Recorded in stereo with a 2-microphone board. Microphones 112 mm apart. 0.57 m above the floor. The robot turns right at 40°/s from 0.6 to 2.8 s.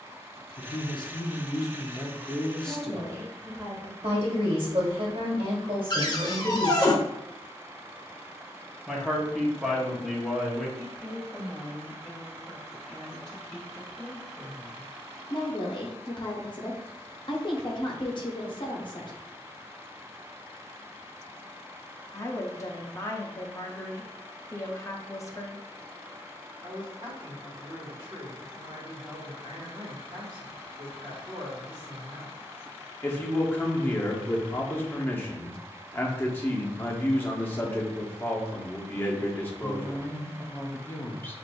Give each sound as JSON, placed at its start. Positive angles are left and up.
{"t": 0.6, "sound": "a man speaking", "azimuth_deg": 90, "distance_m": 0.9}
{"t": 2.6, "sound": "a woman speaking", "side_deg": -20, "distance_m": 1.7}
{"t": 4.0, "sound": "a woman speaking", "side_deg": -55, "distance_m": 1.7}
{"t": 5.9, "sound": "a cupboard door", "side_deg": 40, "distance_m": 0.6}
{"t": 8.9, "sound": "a man speaking", "side_deg": 0, "distance_m": 1.0}
{"t": 10.8, "sound": "a woman speaking", "side_deg": 5, "distance_m": 1.9}
{"t": 15.3, "sound": "a woman speaking", "side_deg": 45, "distance_m": 0.9}
{"t": 22.1, "sound": "a woman speaking", "side_deg": 25, "distance_m": 0.7}
{"t": 26.6, "sound": "a man speaking", "side_deg": -45, "distance_m": 1.5}
{"t": 33.0, "sound": "a man speaking", "side_deg": 15, "distance_m": 0.9}
{"t": 39.6, "sound": "a woman speaking", "side_deg": 20, "distance_m": 0.7}